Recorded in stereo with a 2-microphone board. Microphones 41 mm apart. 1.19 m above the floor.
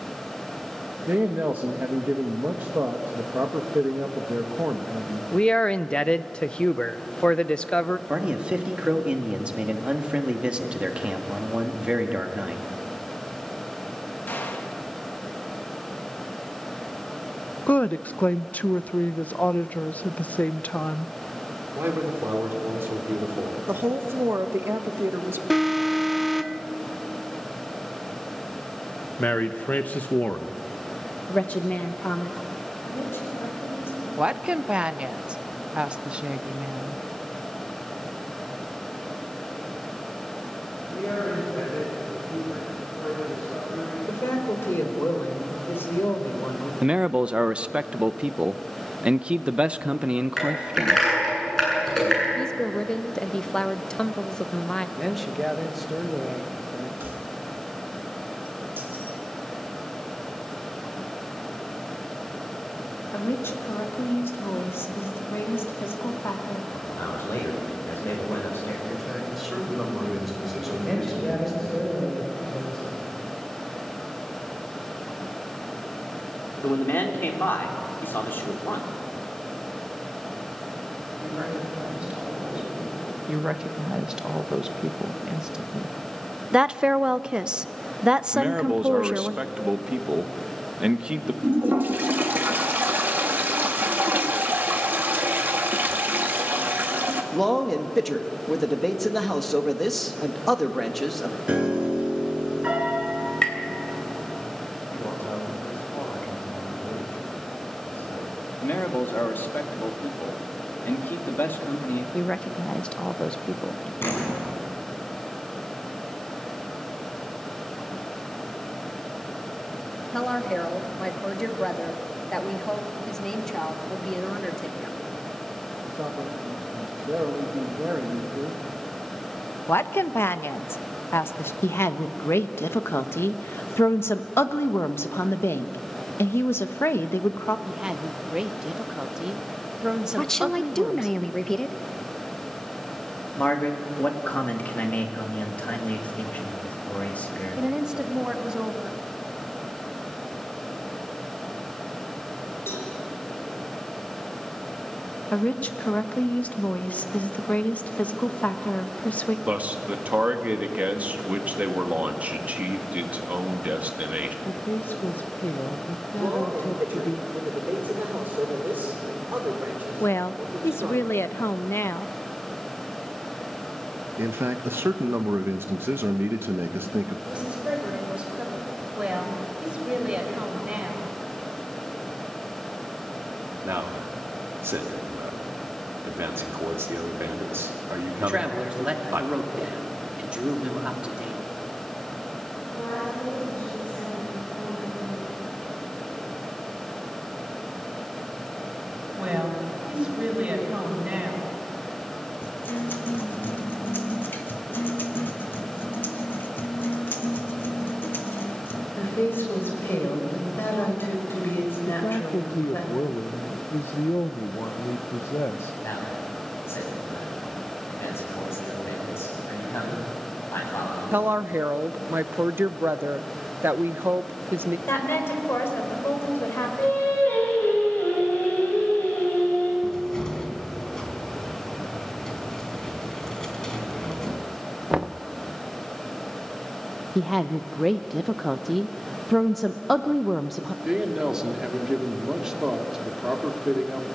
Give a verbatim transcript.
Dave Nelson, having given much thought to the proper fitting up of their corn packing. We are indebted to Huber for the discovery. A party of fifty Crow Indians made an unfriendly visit to their camp on one very dark night. Good, exclaimed two or three of his auditors at the same time. Why were the flowers all so beautiful? The whole floor of the amphitheater was... Married Francis Warren. Wretched man, Palmer. What companions? Asked the Shaggy Man. We are indebted for the discovery. The faculty of willing is the only one. The Marrables are respectable people and keep the best company in Clifton. These were ribboned and deflowered tumbrils of mamaia. Then she gathered sternly. A rich Caribbean's voice is the greatest physical factor. Hours later, as Mabel went upstairs, in fact, a certain number of instances of and she gathered sternly. But when the man came by, he saw the shoe at once. You recognized all those people instantly. That farewell kiss, that sudden Marrables composure. Marrables are respectable when... people and keep the... Long and bitter were the debates in the House over this and other branches of... The Marrables are respectable people and keep the best company. You recognized all those people. Tell our herald, my poor dear brother, that we hope his name child will be an honor to him. Verily be very eager. What companions? Asked the... He had with great difficulty thrown some ugly worms upon the bank, and he was afraid they would crop. He had with great difficulty thrown some. What shall I do? Worms. Naomi repeated. Margaret, what comment can I make on the untimely extinction of this glorious spirit? In an instant more, it was over. A rich, correctly used voice is the greatest physical factor of persuasion. Thus, the target against which they were launched achieved its own destination. Her face was pale, but Long and bitter were the debates in the House over this and other branches. Well, he's really at home now. In fact, a certain number of instances are needed to make us think of... Missus Gregory was crippled. Well, he's really at home now. Now, said Red, advancing towards the other bandits. Are you coming? Travelers let the rope down and drew him up to Dale. Well, he's really at home now. Her face was pale, but that I took to be its natural faculty of willing is the only one we possess. Now, said Red, advancing towards the other bandits. Are you coming? I follow. Tell our herald, my poor dear brother, that we hope his name... That meant, of course, that the Fultons would have to... He had with great difficulty thrown some ugly worms upon... Dan Nelson, having given much thought to the proper fitting up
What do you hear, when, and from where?
1.1 s a man speaking: 50° right (ahead or behind), 1.3 m
5.3 s a man speaking: 25° left (ahead or behind), 0.7 m
8.1 s a man speaking: 25° right (ahead or behind), 1.6 m
14.3 s a gunshot: 55° left (ahead or behind), 1.9 m
17.7 s a woman speaking: 40° left (ahead or behind), 0.5 m
21.8 s a man speaking: 80° right, 3 m
23.7 s a woman speaking: 70° right (ahead or behind), 1.6 m
25.5 s an alarm: 5° right (ahead or behind), 1.1 m
29.2 s a man speaking: 45° left (ahead or behind), 0.8 m
31.3 s a woman speaking: 40° left (ahead or behind), 0.9 m
32.8 s a woman speaking: 70° left (ahead or behind), 7 m
34.2 s a woman speaking: 25° right (ahead or behind), 0.8 m
40.8 s a man speaking: 30° left (ahead or behind), 7 m
44.1 s a man speaking: 70° left (ahead or behind), 3.5 m
46.8 s a man speaking: 30° right (ahead or behind), 0.5 m
50.4 s typing on a keyboard: 10° left (ahead or behind), 9 m
52.4 s a woman speaking: 15° left (ahead or behind), 0.9 m
55.0 s a man speaking: 5° left (ahead or behind), 1.5 m
57.0 s keys jangling: 60° right (ahead or behind), 4.5 m
63.1 s a woman speaking: 75° left (ahead or behind), 2 m
66.7 s a man speaking: 80° left, 5.5 m
68.8 s a man speaking: centre (ahead or behind), 5.5 m
70.8 s a man speaking: 15° left (ahead or behind), 5 m
76.6 s a man speaking: 60° left (ahead or behind), 3.5 m
81.2 s a woman speaking: 20° right (ahead or behind), 8.5 m
83.3 s a woman speaking: 15° right (ahead or behind), 1.3 m
86.5 s a woman speaking: 25° right (ahead or behind), 0.6 m
88.3 s a man speaking: 25° right (ahead or behind), 1.3 m
91.4 s a toilet flushing: 55° right (ahead or behind), 2 m
97.3 s a man speaking: 5° left (ahead or behind), 1.7 m
101.5 s a piano: 25° right (ahead or behind), 4 m
103.4 s tapping: 20° left (ahead or behind), 3.5 m
104.9 s a man speaking: 50° left (ahead or behind), 5 m
108.6 s a man speaking: 55° left (ahead or behind), 1.9 m
112.1 s a woman speaking: 25° left (ahead or behind), 0.8 m
114.0 s a door slam: 75° left (ahead or behind), 8.5 m
120.1 s a woman speaking: 10° left (ahead or behind), 2 m
125.8 s a man speaking: 25° right (ahead or behind), 1.9 m
129.7 s a woman speaking: 70° left (ahead or behind), 0.7 m
131.6 s a woman speaking: 80° left, 1.0 m
137.7 s a woman speaking: 15° right (ahead or behind), 1.0 m
140.2 s a woman speaking: 15° left (ahead or behind), 0.9 m
143.4 s a man speaking: 40° left (ahead or behind), 2.5 m
147.6 s a woman speaking: 20° right (ahead or behind), 1.8 m
152.7 s a cowbell: 80° left, 4.5 m
155.3 s a woman speaking: 35° left (ahead or behind), 1.3 m
159.5 s a man speaking: 35° right (ahead or behind), 1.8 m
164.4 s a woman speaking: 60° left (ahead or behind), 1.1 m
166.2 s a man speaking: 45° right (ahead or behind), 5 m
170.0 s a woman speaking: 80° left, 0.6 m
174.2 s a man speaking: 75° right (ahead or behind), 1.0 m
177.3 s a woman speaking: 25° right (ahead or behind), 5.5 m
178.9 s a woman speaking: 25° right (ahead or behind), 4.5 m
183.6 s a man speaking: 85° right, 2.5 m
188.2 s a man speaking: 30° right (ahead or behind), 2.5 m
192.7 s a woman speaking: 45° left (ahead or behind), 9.5 m
199.2 s a woman speaking: 40° right (ahead or behind), 6 m
202.4 s a guitar: 55° left (ahead or behind), 1.6 m
209.0 s a woman speaking: 65° left (ahead or behind), 4.5 m
211.9 s a man speaking: 75° left (ahead or behind), 0.7 m
215.8 s a man speaking: 90° left, 7.5 m
221.1 s a woman speaking: 65° right (ahead or behind), 0.8 m
224.9 s a woman speaking: 75° left (ahead or behind), 4 m
226.8 s singing: 55° left (ahead or behind), 8.5 m
229.8 s a cupboard door: 20° left (ahead or behind), 3.5 m
234.9 s knocking: 20° right (ahead or behind), 0.7 m
237.2 s a woman speaking: 5° left (ahead or behind), 0.6 m
240.8 s a man speaking: 20° right (ahead or behind), 2 m